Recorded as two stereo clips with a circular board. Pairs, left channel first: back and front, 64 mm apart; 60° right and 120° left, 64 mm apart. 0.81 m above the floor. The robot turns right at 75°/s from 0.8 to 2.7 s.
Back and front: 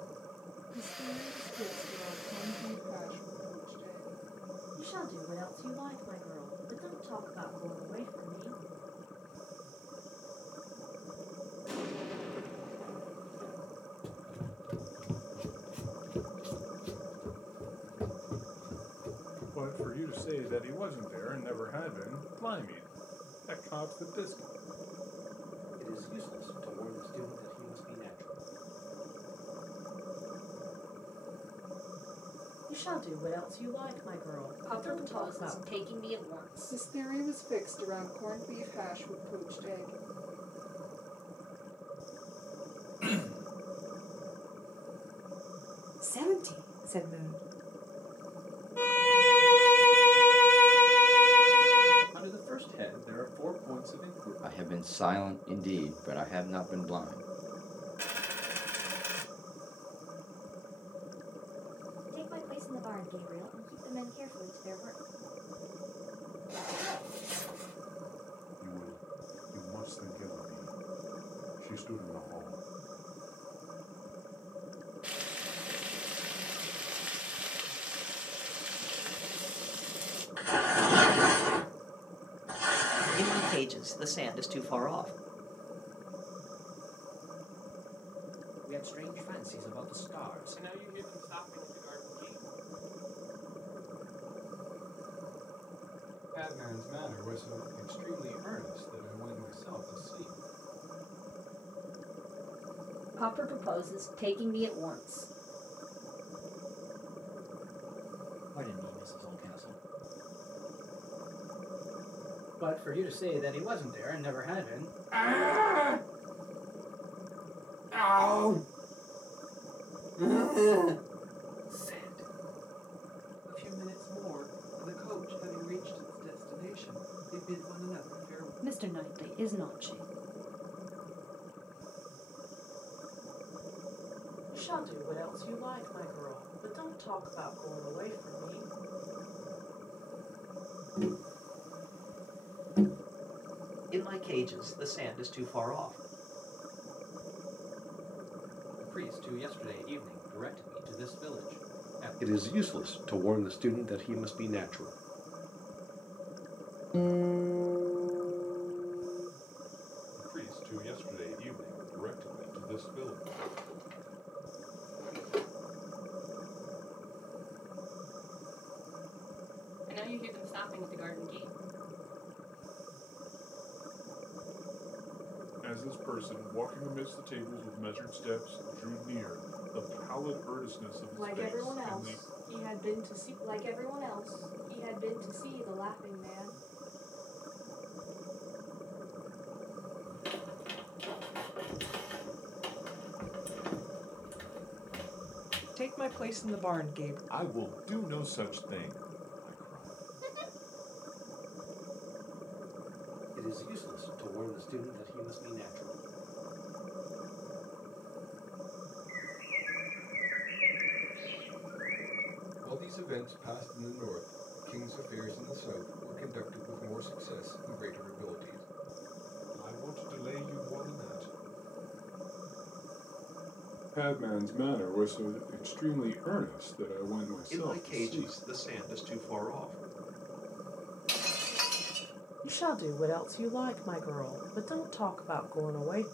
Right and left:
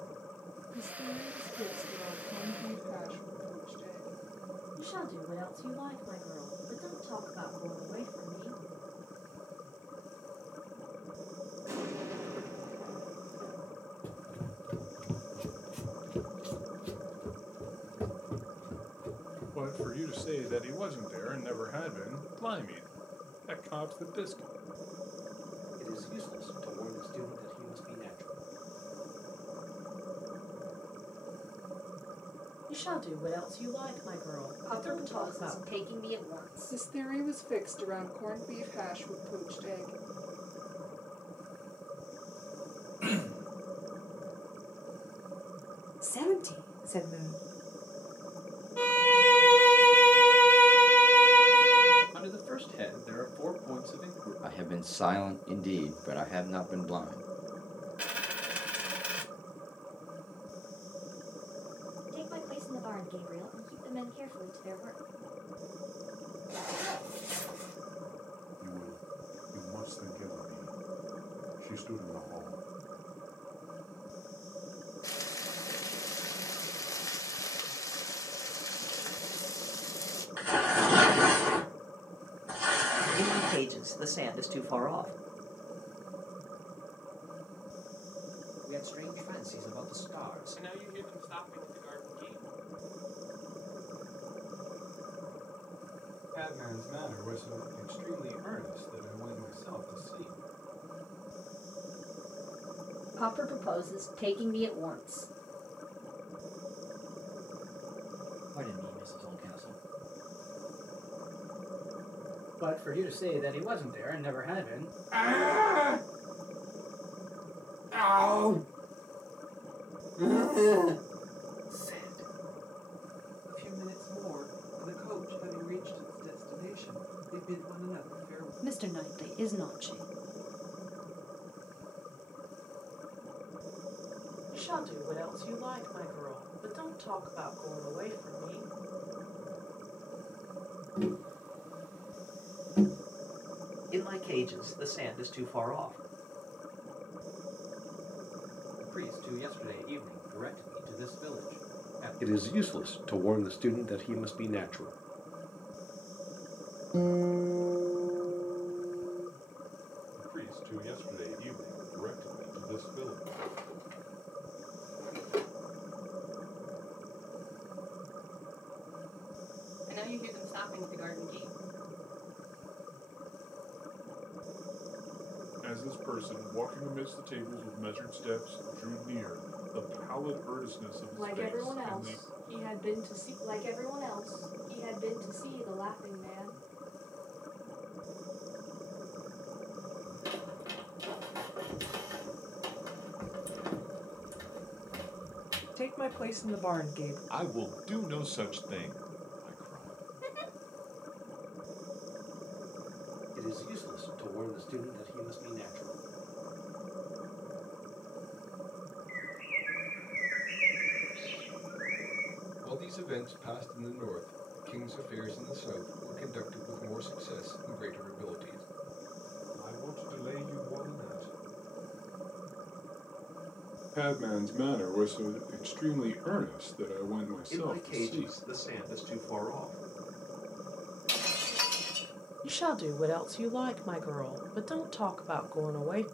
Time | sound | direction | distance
0.7 | a woman speaking | 120° right | 1.3 m
4.8 | a woman speaking | 60° left | 1.7 m
11.7 | an explosion | 95° left | 0.8 m
14.0 | running footsteps | 100° right | 1.0 m
19.6 | a man speaking | 150° right | 0.6 m
25.8 | a man speaking | 145° right | 1.5 m
32.7 | a woman speaking | 140° right | 1.5 m
34.6 | a woman speaking | 80° left | 3 m
36.7 | a woman speaking | 40° left | 2.5 m
43.0 | throat clearing | 65° left | 1.6 m
46.0 | a woman speaking | 35° right | 0.7 m
48.8 | a violin | 125° right | 0.6 m
52.1 | a man speaking | 5° left | 1.1 m
54.4 | a man speaking | 45° left | 0.6 m
58.0 | a dropped coin | 55° left | 0.5 m
62.1 | a woman speaking | 45° left | 1.6 m
66.5 | a zipper | 70° left | 2.5 m
68.6 | a man speaking | 145° left | 0.8 m
75.0 | frying | 75° right | 0.6 m
80.4 | tearing paper | 65° left | 2 m
83.2 | a man speaking | 90° left | 0.7 m
88.7 | a man speaking | 130° left | 1.0 m
90.5 | a woman speaking | 40° left | 1.4 m
96.3 | a man speaking | 70° left | 3 m
103.2 | a woman speaking | 40° left | 1.2 m
108.5 | a man speaking | 165° left | 0.7 m
112.6 | a man speaking | 65° left | 2 m
115.1 | a shout | 70° left | 2.5 m
121.7 | whispering | 95° left | 1.6 m
123.5 | a woman speaking | 85° left | 1.7 m
128.6 | a woman speaking | 20° left | 0.7 m
134.5 | a woman speaking | 165° right | 1.7 m
141.0 | tapping | 55° left | 1.5 m
143.9 | a man speaking | 70° left | 2 m
148.8 | a man speaking | 85° left | 1.7 m
152.2 | a man speaking | 40° right | 0.5 m
156.9 | a guitar | 105° left | 0.6 m
160.2 | a man speaking | 95° left | 2 m
163.3 | a drawer | 75° left | 1.6 m
169.9 | a woman speaking | 80° left | 1.8 m
175.6 | a man speaking | 145° left | 0.9 m
181.2 | a woman speaking | 60° left | 2.5 m
183.4 | a woman speaking | 55° left | 2 m
190.1 | a squeak | 105° left | 1.1 m
195.8 | a woman speaking | 95° right | 0.7 m
197.3 | a man speaking | 165° right | 0.7 m
200.2 | a giggle | 5° right | 0.6 m
203.3 | a man speaking | 50° left | 2.5 m
209.1 | a bird | 135° right | 0.8 m
212.6 | a man speaking | 40° left | 1.8 m
219.5 | a man speaking | 85° left | 2.5 m
223.9 | a man speaking | 160° right | 1.2 m
227.5 | a man speaking | 95° right | 1.4 m
231.1 | breaking glass | 80° left | 3 m
232.4 | a woman speaking | 155° right | 0.6 m